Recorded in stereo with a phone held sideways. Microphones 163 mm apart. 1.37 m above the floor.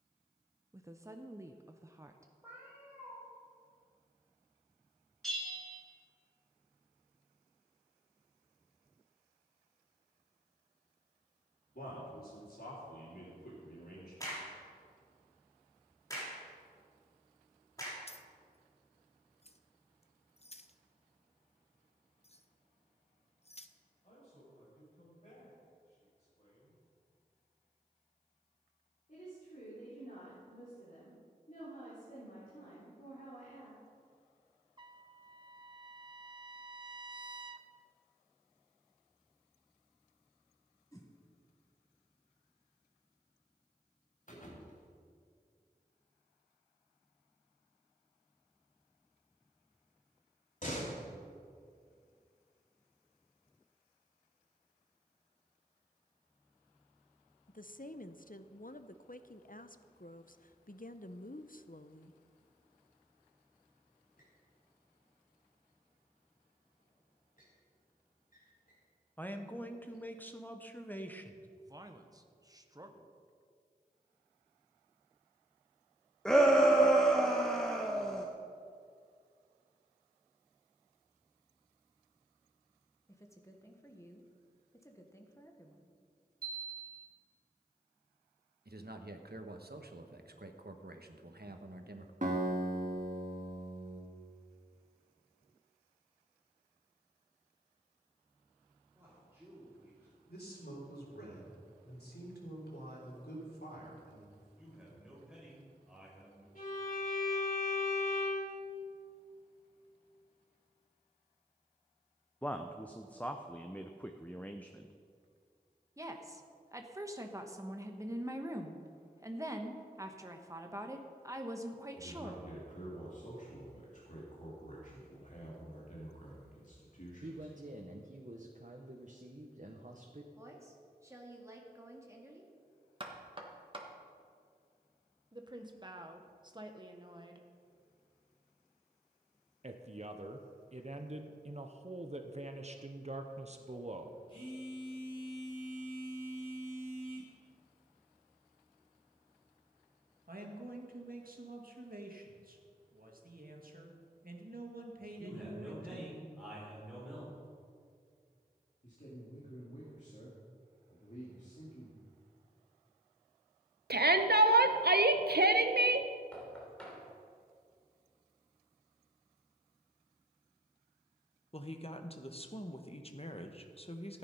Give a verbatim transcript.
with a sudden leap of the heart. One whistled softly and made a quick rearrangement. I'm so glad you've come back, she explained. It is true they do not, most of them, know how I spend my time or how I act. At the same instant, one of the quaking asp groves began to move slowly. I am going to make some observations. Violence, struggle. If it's a good thing for you, it's a good thing for everyone. It is not yet clear what social effects great corporations will have on our democracy. Wow, Julie, this smoke was red and seemed to imply a good fire. You have no penny, I have no. Blount whistled softly and made a quick rearrangement. Yes. At first I thought someone had been in my room, and then, after I thought about it, I wasn't quite sure. It's not yet clear what social effects great corporations will have on our democratic institutions. He went in and he was kindly received and hospitable. Boys, shall you like going tenderly? The prince bowed, slightly annoyed. At the other, it ended in a hole that vanished in darkness below. I am going to make some observations, was the answer, and no one paid any. You have no penny, I have no mill. He's getting weaker and weaker, sir. I believe he's sinking. Ten dollars? Are you kidding me? Well, he got into the swim with each marriage, so he's got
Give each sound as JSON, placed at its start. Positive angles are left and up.
{"t": 0.7, "sound": "a woman speaking", "side_deg": -20, "distance_m": 0.6}
{"t": 2.4, "sound": "a cat meowing", "side_deg": -10, "distance_m": 4.5}
{"t": 5.2, "sound": "a bell", "side_deg": 0, "distance_m": 2.5}
{"t": 11.8, "sound": "a man speaking", "side_deg": 80, "distance_m": 4.0}
{"t": 14.2, "sound": "a crack", "side_deg": 20, "distance_m": 3.5}
{"t": 18.1, "sound": "keys jangling", "side_deg": 40, "distance_m": 0.6}
{"t": 24.0, "sound": "a man speaking", "side_deg": 40, "distance_m": 6.0}
{"t": 29.1, "sound": "a woman speaking", "side_deg": 50, "distance_m": 4.0}
{"t": 34.8, "sound": "a trumpet", "side_deg": -30, "distance_m": 0.6}
{"t": 40.9, "sound": "a whoosh", "side_deg": 20, "distance_m": 1.7}
{"t": 44.3, "sound": "a thud", "side_deg": 55, "distance_m": 3.0}
{"t": 50.6, "sound": "a door slam", "side_deg": 55, "distance_m": 2.5}
{"t": 57.5, "sound": "a woman speaking", "side_deg": 60, "distance_m": 0.6}
{"t": 64.2, "sound": "a squeak", "side_deg": 55, "distance_m": 5.5}
{"t": 69.2, "sound": "a man speaking", "side_deg": 10, "distance_m": 1.0}
{"t": 71.6, "sound": "a man speaking", "side_deg": -25, "distance_m": 1.0}
{"t": 76.2, "sound": "a shout", "side_deg": 5, "distance_m": 0.9}
{"t": 83.1, "sound": "a woman speaking", "side_deg": 20, "distance_m": 1.4}
{"t": 86.4, "sound": "a chime", "side_deg": -65, "distance_m": 2.5}
{"t": 88.7, "sound": "a man speaking", "side_deg": -75, "distance_m": 1.1}
{"t": 92.2, "sound": "a guitar", "side_deg": -50, "distance_m": 1.9}
{"t": 99.0, "sound": "a man speaking", "side_deg": -15, "distance_m": 3.0}
{"t": 100.3, "sound": "a man speaking", "side_deg": 85, "distance_m": 3.5}
{"t": 104.4, "sound": "a man speaking", "side_deg": -5, "distance_m": 5.0}
{"t": 106.5, "sound": "a violin", "side_deg": 55, "distance_m": 6.0}
{"t": 112.4, "sound": "a man speaking", "side_deg": 10, "distance_m": 0.6}
{"t": 116.0, "sound": "a woman speaking", "side_deg": -20, "distance_m": 1.1}
{"t": 122.0, "sound": "a man speaking", "side_deg": 50, "distance_m": 2.5}
{"t": 127.2, "sound": "a man speaking", "side_deg": -50, "distance_m": 1.0}
{"t": 130.4, "sound": "a woman speaking", "side_deg": -20, "distance_m": 2.0}
{"t": 133.0, "sound": "knocking", "side_deg": -30, "distance_m": 1.4}
{"t": 135.3, "sound": "a woman speaking", "side_deg": -30, "distance_m": 1.2}
{"t": 139.6, "sound": "a man speaking", "side_deg": -45, "distance_m": 0.8}
{"t": 144.3, "sound": "a phone buzzing", "side_deg": 30, "distance_m": 5.5}
{"t": 150.3, "sound": "a man speaking", "side_deg": -60, "distance_m": 1.8}
{"t": 155.0, "sound": "a man speaking", "side_deg": -5, "distance_m": 3.5}
{"t": 158.8, "sound": "a man speaking", "side_deg": 45, "distance_m": 2.5}
{"t": 163.9, "sound": "a shout", "side_deg": -80, "distance_m": 0.9}
{"t": 166.3, "sound": "knocking", "side_deg": 5, "distance_m": 3.0}
{"t": 171.5, "sound": "a woman speaking", "side_deg": 35, "distance_m": 0.9}